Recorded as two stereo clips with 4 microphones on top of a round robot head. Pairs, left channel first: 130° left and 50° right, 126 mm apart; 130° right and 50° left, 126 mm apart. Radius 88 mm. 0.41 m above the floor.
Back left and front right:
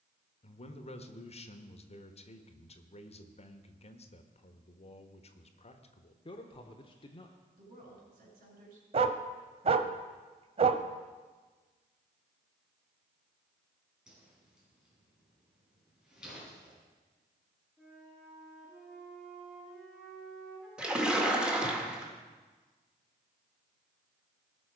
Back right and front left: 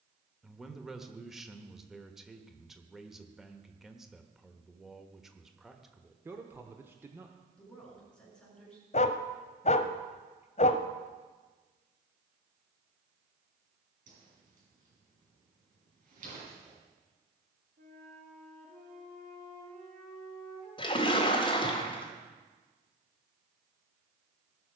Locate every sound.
0.4 s a man speaking: 135° left, 1.2 m
6.2 s a man speaking: 115° left, 1.0 m
7.6 s a woman speaking: 45° right, 6 m
8.9 s a dog barking: 95° right, 0.6 m
14.1 s a whoosh: 35° left, 6.5 m
17.8 s a flute: 45° left, 6.5 m
20.8 s a splash: 125° right, 1.8 m